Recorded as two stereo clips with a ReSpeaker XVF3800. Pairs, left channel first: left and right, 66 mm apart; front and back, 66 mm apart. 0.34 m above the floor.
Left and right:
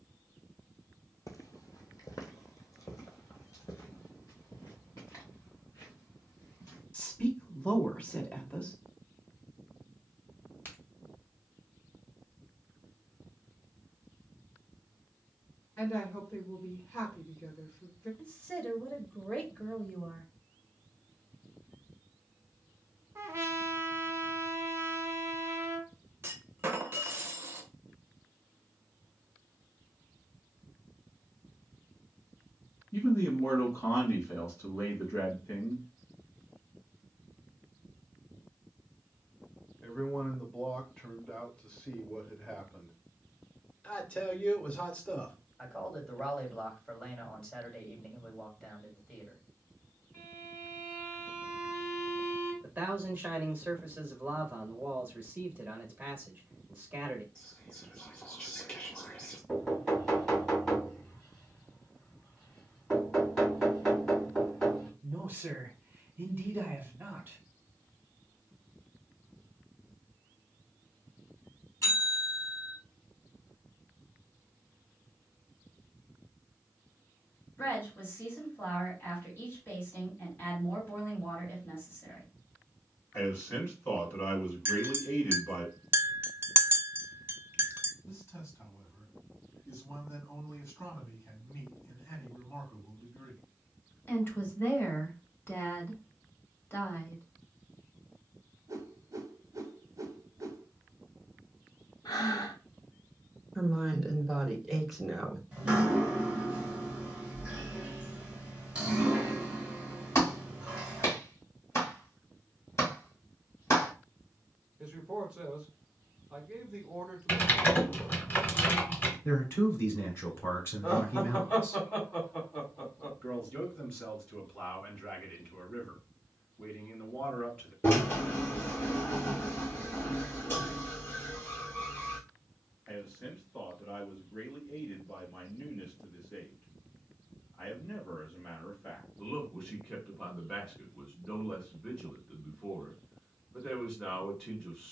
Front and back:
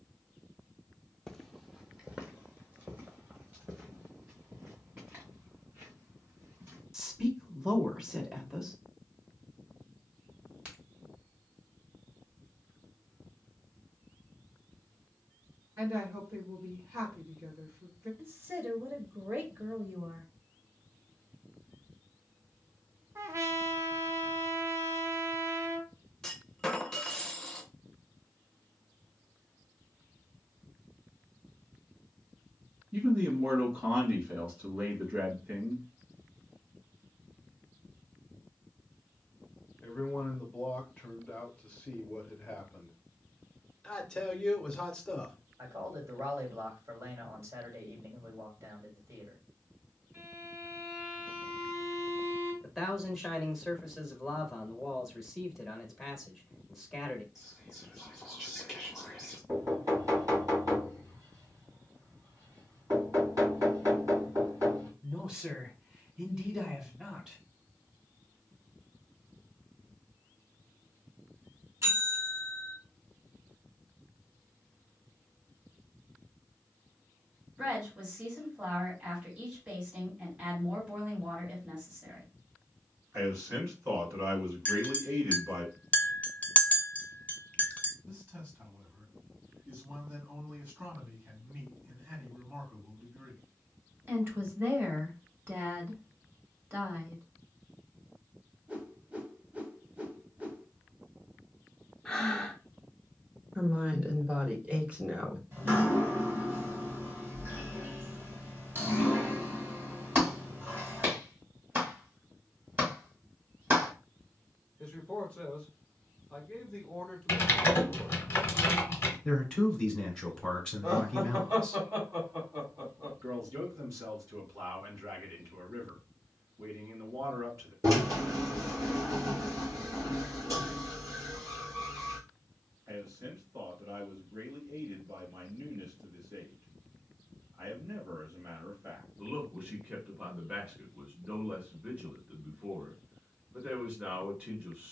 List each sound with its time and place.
1.3 s footsteps: 80° left, 0.6 m; by 6.8 s 130° left, 3 m
6.9 s a woman speaking: 115° left, 0.8 m
10.7 s a crack: 120° left, 1.5 m
15.8 s a woman speaking: 150° left, 2.5 m
18.2 s a woman speaking: 155° left, 1.1 m
23.1 s a trumpet: 135° right, 0.7 m
26.2 s a clunk: 75° right, 0.5 m
32.9 s a man speaking: 120° left, 2 m
39.8 s a man speaking: 30° left, 1.0 m
43.8 s a man speaking: 50° left, 0.9 m
45.6 s a man speaking: 165° left, 1.7 m
50.1 s a violin: 135° left, 1.8 m
52.6 s a man speaking: 95° right, 0.9 m
57.4 s whispering: 105° left, 1.0 m
59.5 s knocking: 165° left, 2 m
65.0 s a man speaking: 110° right, 1.3 m
71.8 s a bell: 135° left, 3 m
77.6 s a woman speaking: 115° left, 1.9 m
83.1 s a man speaking: 140° left, 2.5 m
84.7 s a clink: 55° right, 0.5 m
88.0 s a man speaking: 125° left, 3 m
94.1 s a woman speaking: 135° left, 1.3 m
98.7 s a whoosh: 110° right, 0.7 m
102.0 s breathing: 80° left, 0.6 m
103.5 s a woman speaking: 160° right, 0.9 m
105.5 s dripping: 155° right, 1.5 m
110.2 s a clap: 125° left, 1.5 m
114.8 s a man speaking: 45° right, 1.3 m
117.3 s typing on a keyboard: 35° left, 1.0 m
119.2 s a man speaking: 70° left, 1.1 m
120.8 s laughter: 150° left, 2 m
123.2 s a man speaking: 160° left, 2.5 m
127.8 s a drill: 145° left, 2.5 m
132.9 s a man speaking: 150° left, 2.5 m
139.2 s a man speaking: 155° left, 1.1 m